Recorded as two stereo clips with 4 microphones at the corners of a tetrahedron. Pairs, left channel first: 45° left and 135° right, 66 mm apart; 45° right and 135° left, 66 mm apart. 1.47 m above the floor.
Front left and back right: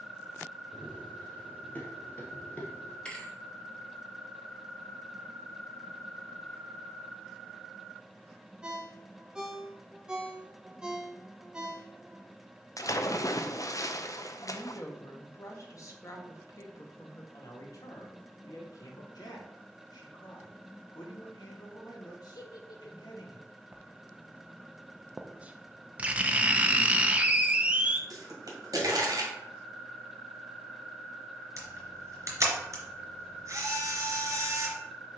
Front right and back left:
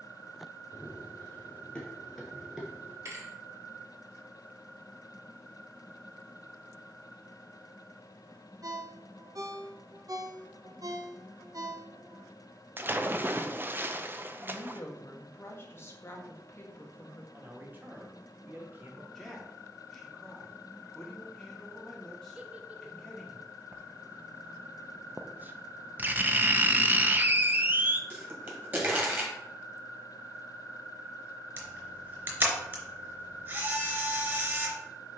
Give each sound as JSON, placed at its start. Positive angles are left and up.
{"t": 0.7, "sound": "running footsteps", "azimuth_deg": -10, "distance_m": 2.0}
{"t": 3.0, "sound": "a thud", "azimuth_deg": 110, "distance_m": 1.2}
{"t": 8.6, "sound": "a ringtone", "azimuth_deg": 150, "distance_m": 0.8}
{"t": 12.8, "sound": "a splash", "azimuth_deg": 75, "distance_m": 0.5}
{"t": 14.4, "sound": "a woman speaking", "azimuth_deg": 10, "distance_m": 1.3}
{"t": 17.3, "sound": "a man speaking", "azimuth_deg": 75, "distance_m": 1.4}
{"t": 19.1, "sound": "a man speaking", "azimuth_deg": 40, "distance_m": 1.8}
{"t": 22.4, "sound": "a giggle", "azimuth_deg": 65, "distance_m": 0.7}
{"t": 23.7, "sound": "writing", "azimuth_deg": 175, "distance_m": 0.5}
{"t": 28.1, "sound": "a pop", "azimuth_deg": -165, "distance_m": 1.7}
{"t": 31.6, "sound": "a camera shutter", "azimuth_deg": -170, "distance_m": 3.0}